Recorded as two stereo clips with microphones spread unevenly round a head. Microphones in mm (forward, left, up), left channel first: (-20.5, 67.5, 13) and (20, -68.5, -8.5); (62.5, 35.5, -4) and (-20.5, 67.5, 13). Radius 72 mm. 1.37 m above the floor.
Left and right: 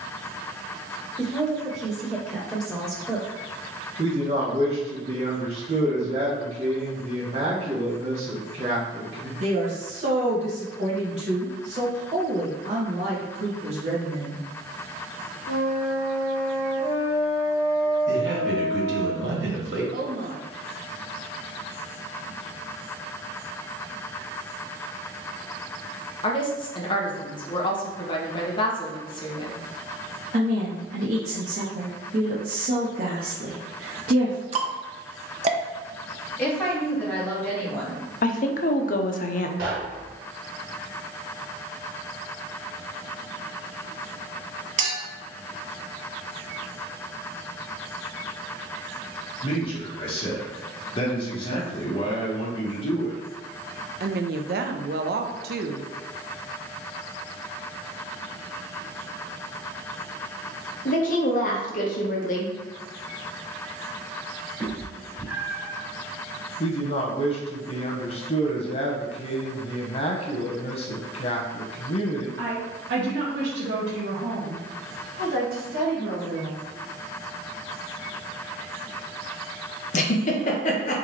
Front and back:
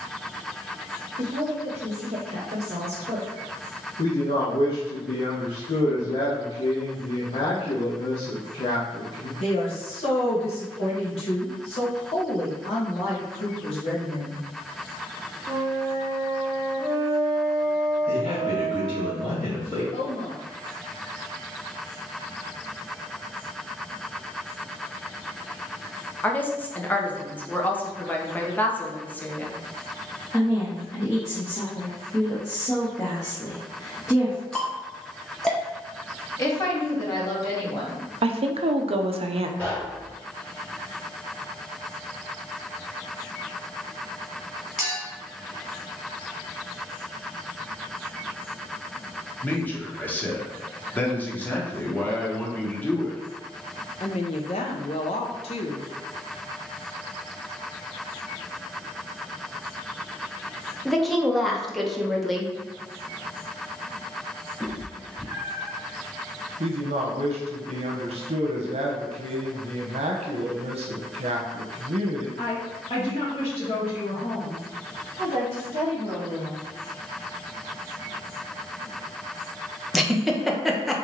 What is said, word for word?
He held up the piece he had cut from Saul's cloak. We do not wish to be understood as advocating the immaculateness of Catholic communion. They are so disappointing too, so wholly unlike Kruger's red men. They have been a good deal in London of late. Oh no. Artists and artisans were also provided by the vassals of Syria. A man had eaten some supper. You looked so ghastly. Dear. If I knew that I loved anyone, I think I will go as I am. Major, I said, that is exactly why I want you to do it. I mean, you're that well off, too. The king laughed good-humoredly. We do not wish to be understood as advocating the immaculateness of the Catholic community. I, I do not wish to go to your home. I'd like to study her over there.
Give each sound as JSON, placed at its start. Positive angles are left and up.
{"t": 1.2, "sound": "a woman speaking", "azimuth_deg": -155, "distance_m": 0.8}
{"t": 4.0, "sound": "a man speaking", "azimuth_deg": -20, "distance_m": 1.2}
{"t": 9.4, "sound": "a woman speaking", "azimuth_deg": -30, "distance_m": 1.8}
{"t": 15.5, "sound": "a flute", "azimuth_deg": 115, "distance_m": 1.0}
{"t": 18.1, "sound": "a man speaking", "azimuth_deg": -70, "distance_m": 1.9}
{"t": 19.9, "sound": "a woman speaking", "azimuth_deg": -45, "distance_m": 0.7}
{"t": 26.2, "sound": "a woman speaking", "azimuth_deg": 45, "distance_m": 1.1}
{"t": 30.3, "sound": "a woman speaking", "azimuth_deg": -85, "distance_m": 0.8}
{"t": 34.5, "sound": "ticking", "azimuth_deg": -115, "distance_m": 0.7}
{"t": 36.4, "sound": "a woman speaking", "azimuth_deg": 30, "distance_m": 1.7}
{"t": 38.2, "sound": "a woman speaking", "azimuth_deg": 145, "distance_m": 0.6}
{"t": 39.6, "sound": "knocking", "azimuth_deg": -105, "distance_m": 1.5}
{"t": 44.8, "sound": "a clink", "azimuth_deg": -115, "distance_m": 1.6}
{"t": 49.4, "sound": "a man speaking", "azimuth_deg": 50, "distance_m": 1.4}
{"t": 54.0, "sound": "a woman speaking", "azimuth_deg": -55, "distance_m": 0.6}
{"t": 60.9, "sound": "a woman speaking", "azimuth_deg": 70, "distance_m": 1.1}
{"t": 64.6, "sound": "a cat meowing", "azimuth_deg": -150, "distance_m": 1.0}
{"t": 66.6, "sound": "a man speaking", "azimuth_deg": 160, "distance_m": 0.9}
{"t": 72.4, "sound": "a woman speaking", "azimuth_deg": -75, "distance_m": 1.1}
{"t": 75.2, "sound": "a woman speaking", "azimuth_deg": -50, "distance_m": 2.0}
{"t": 79.9, "sound": "a giggle", "azimuth_deg": 65, "distance_m": 0.8}